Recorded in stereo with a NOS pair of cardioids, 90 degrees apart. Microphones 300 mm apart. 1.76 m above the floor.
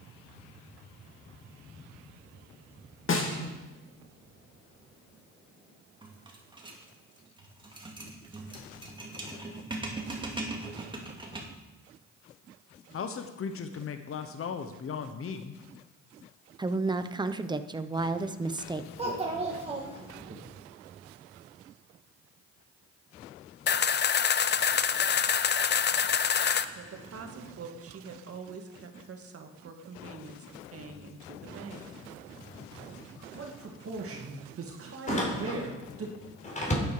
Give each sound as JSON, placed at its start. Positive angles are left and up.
{"t": 3.1, "sound": "a snare drum", "azimuth_deg": 40, "distance_m": 3.0}
{"t": 6.0, "sound": "a rattle", "azimuth_deg": -15, "distance_m": 2.5}
{"t": 12.9, "sound": "a man speaking", "azimuth_deg": 45, "distance_m": 1.0}
{"t": 16.6, "sound": "a woman speaking", "azimuth_deg": -15, "distance_m": 0.9}
{"t": 19.0, "sound": "a child speaking", "azimuth_deg": -20, "distance_m": 1.6}
{"t": 23.7, "sound": "a camera shutter", "azimuth_deg": 35, "distance_m": 0.6}
{"t": 26.8, "sound": "a woman speaking", "azimuth_deg": -50, "distance_m": 1.9}
{"t": 33.4, "sound": "a man speaking", "azimuth_deg": -45, "distance_m": 2.5}
{"t": 35.1, "sound": "a door slam", "azimuth_deg": 25, "distance_m": 4.0}